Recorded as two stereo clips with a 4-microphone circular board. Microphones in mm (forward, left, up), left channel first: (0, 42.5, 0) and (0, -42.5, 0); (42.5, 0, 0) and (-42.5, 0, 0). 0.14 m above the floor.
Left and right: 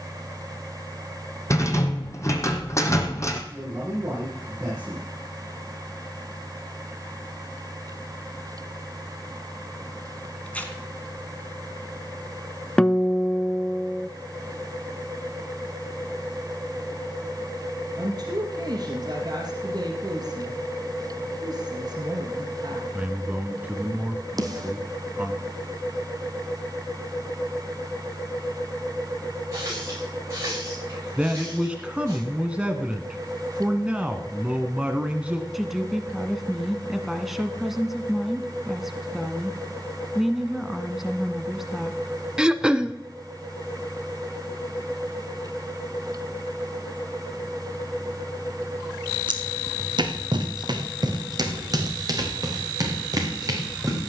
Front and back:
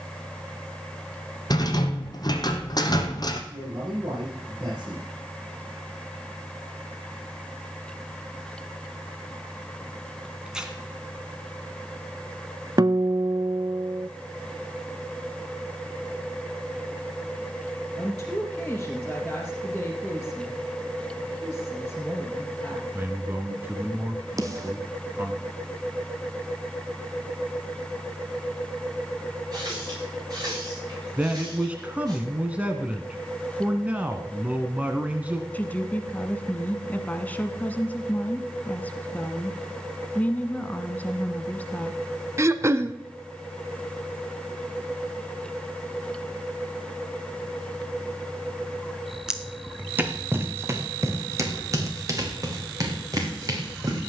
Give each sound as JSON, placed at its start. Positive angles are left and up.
{"t": 1.5, "sound": "a rattle", "azimuth_deg": 35, "distance_m": 1.8}
{"t": 3.5, "sound": "a man speaking", "azimuth_deg": -135, "distance_m": 7.5}
{"t": 10.4, "sound": "tearing paper", "azimuth_deg": 115, "distance_m": 1.7}
{"t": 12.8, "sound": "a guitar", "azimuth_deg": 170, "distance_m": 0.6}
{"t": 17.9, "sound": "a woman speaking", "azimuth_deg": -80, "distance_m": 2.0}
{"t": 22.9, "sound": "a man speaking", "azimuth_deg": -140, "distance_m": 1.7}
{"t": 24.4, "sound": "a snare drum", "azimuth_deg": -130, "distance_m": 2.0}
{"t": 29.5, "sound": "a running tap", "azimuth_deg": -135, "distance_m": 9.5}
{"t": 31.2, "sound": "a man speaking", "azimuth_deg": -140, "distance_m": 1.1}
{"t": 35.5, "sound": "a woman speaking", "azimuth_deg": -10, "distance_m": 1.1}
{"t": 42.4, "sound": "throat clearing", "azimuth_deg": -160, "distance_m": 0.7}
{"t": 49.3, "sound": "footsteps", "azimuth_deg": -95, "distance_m": 1.4}